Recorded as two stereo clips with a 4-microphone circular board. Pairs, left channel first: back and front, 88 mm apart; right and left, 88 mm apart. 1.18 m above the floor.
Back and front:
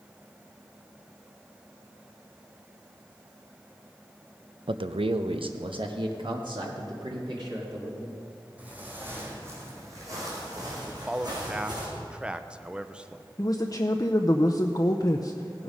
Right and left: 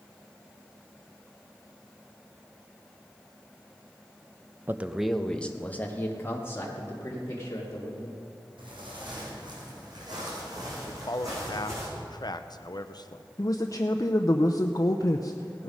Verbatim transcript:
But the real reason was that he had caught sight of the pretty picture at the window. He followed the path, tracks, however slow. He was the champion of the Wilson Gold Pits.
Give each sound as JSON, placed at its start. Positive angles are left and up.
{"t": 4.7, "sound": "a man speaking", "azimuth_deg": 25, "distance_m": 0.5}
{"t": 8.6, "sound": "footsteps", "azimuth_deg": 75, "distance_m": 4.0}
{"t": 10.9, "sound": "a man speaking", "azimuth_deg": -75, "distance_m": 0.6}
{"t": 13.4, "sound": "a man speaking", "azimuth_deg": -135, "distance_m": 0.6}